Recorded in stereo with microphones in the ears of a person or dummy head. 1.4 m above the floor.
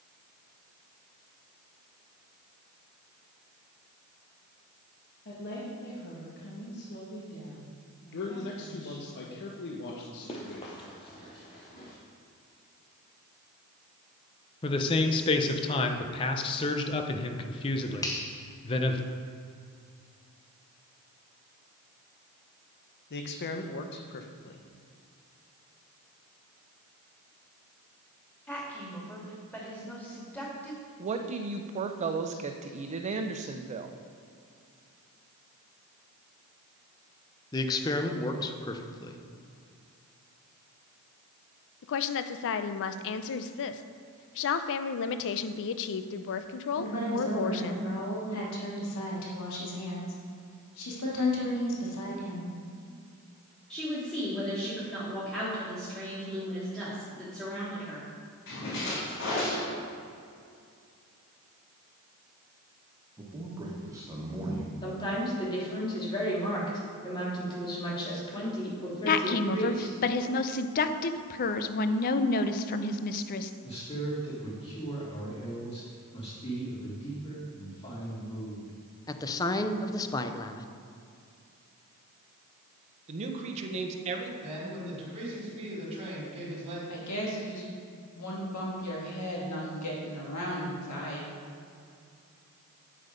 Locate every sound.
5.2 s a woman speaking: 50° left (ahead or behind), 2.5 m
8.1 s a man speaking: 55° left (ahead or behind), 1.1 m
10.3 s running footsteps: 30° left (ahead or behind), 2.5 m; by 11.9 s 25° left (ahead or behind), 4 m
14.6 s a man speaking: 25° left (ahead or behind), 0.8 m
18.0 s a finger snap: 15° left (ahead or behind), 1.1 m
23.1 s a man speaking: 50° left (ahead or behind), 1.0 m
28.5 s a woman speaking: 5° left (ahead or behind), 2.5 m
31.0 s a woman speaking: 35° right (ahead or behind), 0.8 m
37.5 s a man speaking: 20° left (ahead or behind), 0.8 m
41.8 s a woman speaking: 65° left (ahead or behind), 0.6 m
46.8 s a woman speaking: 80° left, 3 m
53.7 s a woman speaking: centre (ahead or behind), 3 m
58.5 s a splash: 60° left (ahead or behind), 3 m
63.2 s a man speaking: 15° right (ahead or behind), 1.3 m
64.8 s a woman speaking: 25° left (ahead or behind), 3.5 m
69.1 s a woman speaking: 45° left (ahead or behind), 0.8 m
73.6 s a man speaking: 30° left (ahead or behind), 3 m
79.1 s a man speaking: 15° left (ahead or behind), 0.7 m
83.1 s a man speaking: 45° right (ahead or behind), 1.4 m
84.4 s a man speaking: 40° right (ahead or behind), 4 m
86.9 s a woman speaking: 85° left, 3 m